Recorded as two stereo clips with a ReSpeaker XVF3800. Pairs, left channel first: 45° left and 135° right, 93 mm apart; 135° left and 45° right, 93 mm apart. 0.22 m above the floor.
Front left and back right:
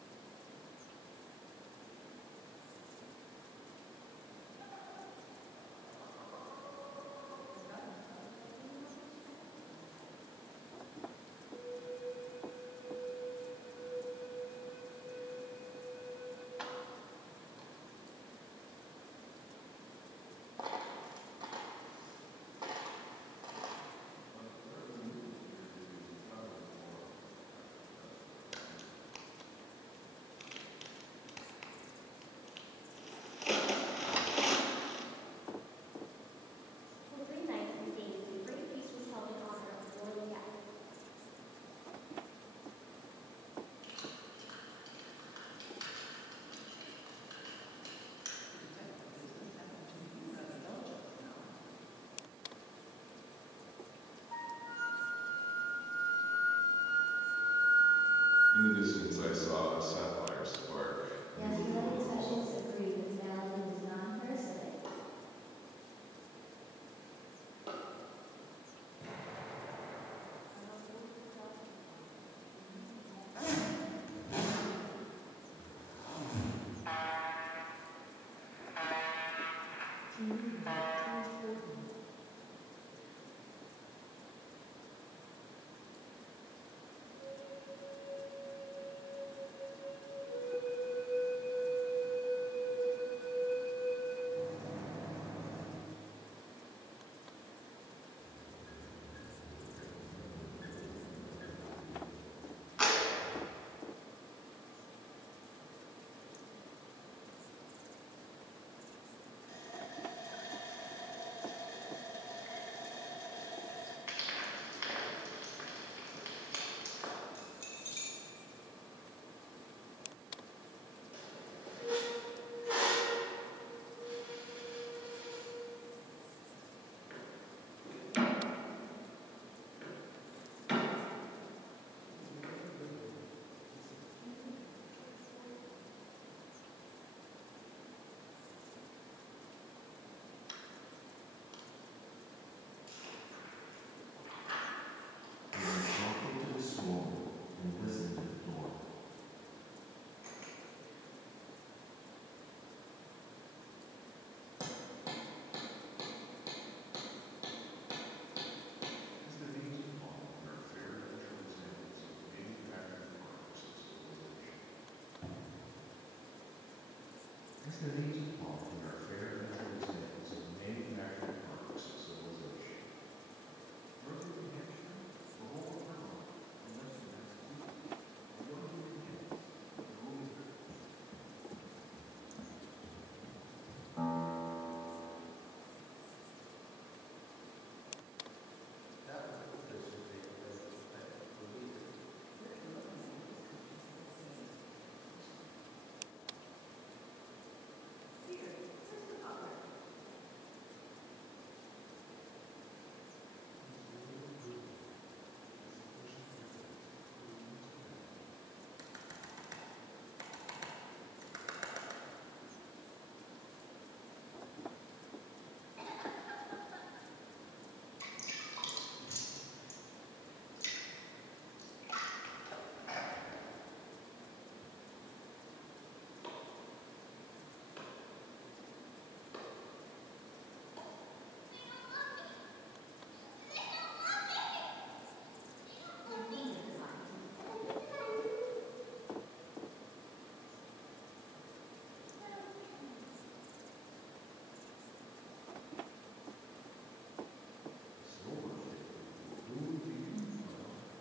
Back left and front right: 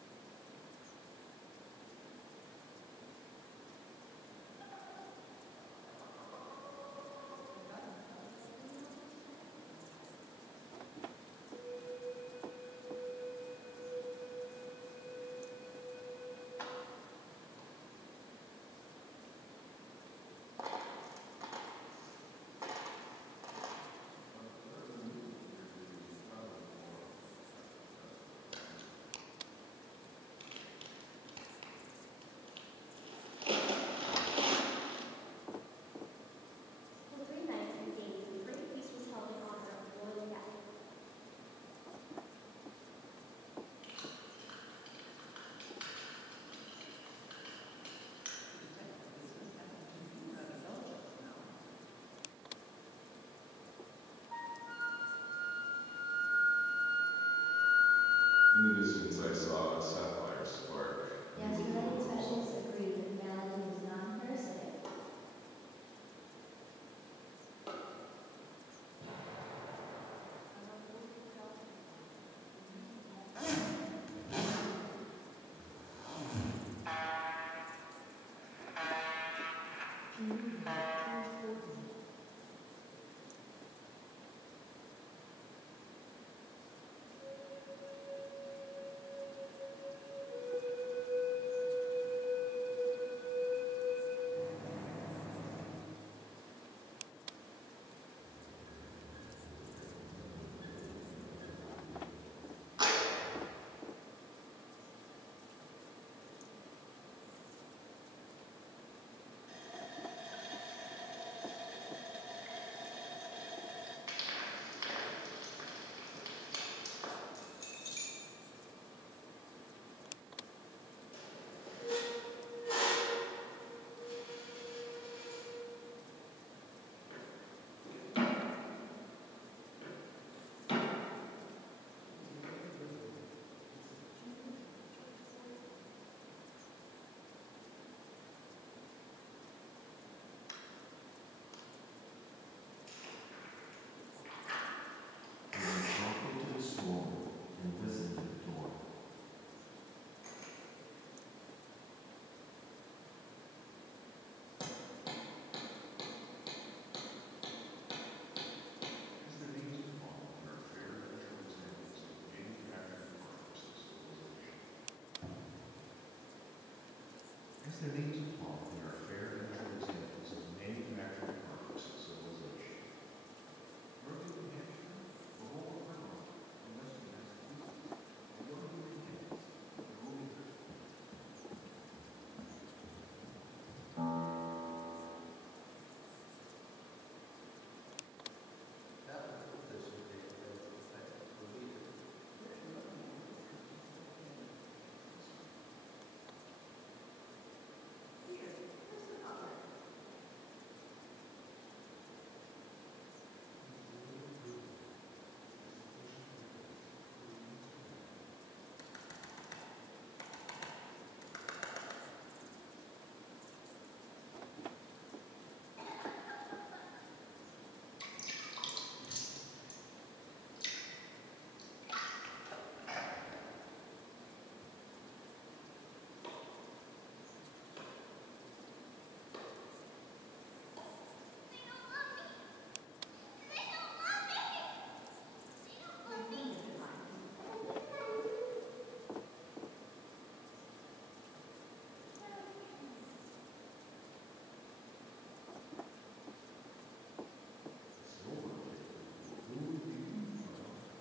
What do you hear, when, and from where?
4.6 s laughter: 145° right, 1.6 m
7.5 s a woman speaking: 90° right, 2 m
11.5 s a flute: 110° right, 1.0 m
16.6 s keys jangling: 155° left, 0.8 m
20.6 s a dropped coin: 105° right, 0.9 m
24.3 s a man speaking: straight behind, 2.0 m
28.5 s a crack: 45° right, 0.8 m
34.0 s a thud: 160° left, 0.7 m
37.1 s a woman speaking: 170° left, 1.5 m
43.8 s keys jangling: 115° right, 1.5 m
48.5 s a woman speaking: 105° left, 1.4 m
54.3 s a flute: 55° left, 1.5 m
58.5 s a man speaking: 145° left, 1.4 m
61.4 s a woman speaking: 145° right, 1.7 m
64.8 s chopping: 135° right, 2 m
69.0 s an explosion: 45° right, 1.1 m
70.5 s a woman speaking: 50° left, 1.0 m
73.3 s a zipper: 65° left, 1.1 m
76.8 s a buzzer: 30° left, 0.8 m
80.1 s a woman speaking: 70° left, 1.3 m
87.1 s a flute: 100° left, 1.1 m
90.2 s a flute: straight behind, 1.6 m
94.3 s a microwave: 165° right, 0.9 m
98.2 s a sliding door: 20° right, 0.7 m
102.8 s a clap: 40° right, 1.5 m
109.5 s a running tap: 25° left, 0.8 m
114.1 s frying: 85° right, 1.6 m
117.3 s keys jangling: 100° left, 1.3 m
121.1 s a squeak: 150° left, 1.6 m
127.1 s a drawer: 140° left, 2.5 m
132.1 s a man speaking: 45° right, 1.5 m
134.2 s a woman speaking: 90° left, 1.4 m
140.5 s a dropped coin: 170° right, 0.6 m
142.9 s chewing: 140° right, 2 m
145.5 s a man speaking: 70° left, 1.6 m
150.2 s a camera shutter: 170° left, 1.8 m
154.6 s hammering: 165° left, 1.7 m
159.2 s a man speaking: 115° right, 1.9 m
165.2 s a cupboard door: 55° right, 0.8 m
167.6 s a man speaking: 65° left, 1.4 m
174.0 s a man speaking: 120° right, 1.0 m
180.5 s footsteps: 160° right, 1.2 m; by 183.9 s 105° right, 2.5 m
184.0 s a piano: 50° right, 1.1 m
189.1 s a man speaking: 80° left, 1.4 m
192.4 s a woman speaking: 145° left, 2.5 m
198.3 s a woman speaking: 115° left, 2.5 m
203.5 s a man speaking: 70° right, 2.5 m
208.8 s typing on a keyboard: straight behind, 0.7 m
215.8 s a cough: 165° left, 1.1 m
218.0 s dripping: 105° left, 1.0 m
222.2 s a sneeze: 70° left, 1.1 m
226.2 s chopping: 120° left, 2 m
231.5 s crying: 60° left, 0.9 m
236.1 s a woman speaking: straight behind, 1.7 m
237.4 s singing: 35° right, 1.1 m
242.2 s a child speaking: 165° right, 1.2 m
248.0 s a man speaking: 65° right, 1.5 m